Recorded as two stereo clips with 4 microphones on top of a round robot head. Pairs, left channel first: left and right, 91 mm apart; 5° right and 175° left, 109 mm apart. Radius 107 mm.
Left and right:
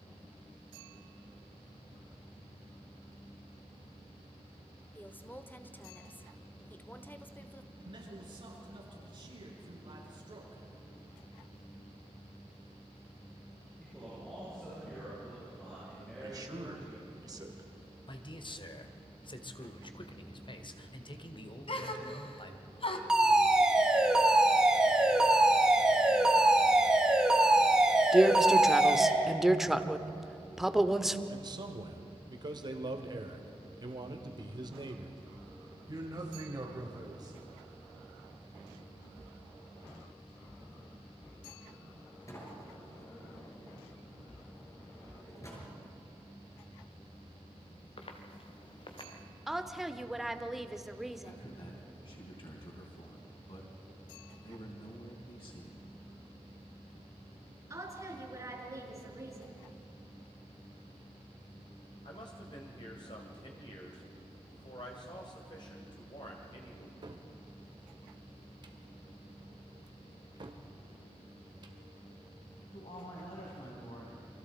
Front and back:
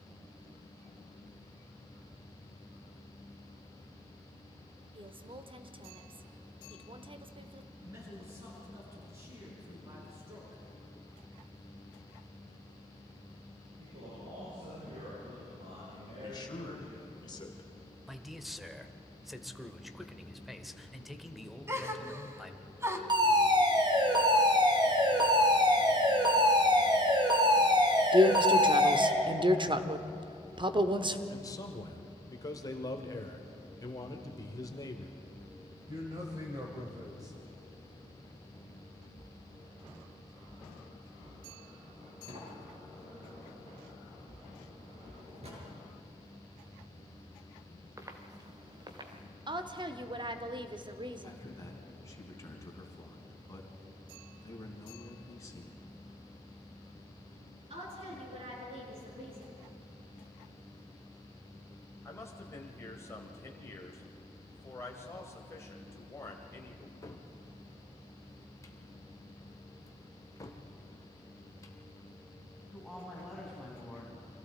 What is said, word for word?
Peel small tender turnips. Heat one tablespoonful of metal soft enough to be sheared from the live stroke. People of all Southern Europe look fine. Are you sure? He said. My dear sir, said Scrooge, quickening his pace and taking the old gentleman by... Dear Mister Traddles and dear Trotwood, Papa once... And someone, because they loved Eric and wanted to be his neighbor. You're nothing, our brothers. I'll tell you what I believe is the reason. After that, she returned to her flock, but they were nowhere to be seen. I'll tell you what I believe is the reason. I must have been here some ten years before I saw sufficient to warrant any move. To all my letters, my lord,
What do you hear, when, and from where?
5.0 s a woman speaking: 155° left, 1.5 m
7.8 s a man speaking: 120° right, 7 m
13.8 s a man speaking: 175° left, 10 m
16.2 s a man speaking: 50° right, 2.5 m
18.1 s a man speaking: 85° left, 1.6 m
21.7 s a gasp: 110° left, 1.9 m
23.1 s a fire alarm: 170° right, 3 m
28.1 s a man speaking: 175° right, 1.3 m
31.3 s a man speaking: 60° right, 1.5 m
35.9 s a man speaking: 130° right, 2 m
42.3 s a sliding door: 145° left, 6.5 m
48.0 s footsteps: 110° left, 2.5 m; by 49.2 s 125° left, 3 m
49.5 s a woman speaking: 175° right, 1.4 m
51.2 s a man speaking: 55° left, 4 m
57.7 s a woman speaking: 145° right, 5.5 m
62.0 s a man speaking: 60° left, 2 m
67.0 s a cupboard door: 65° right, 1.6 m
72.7 s a woman speaking: 85° left, 4 m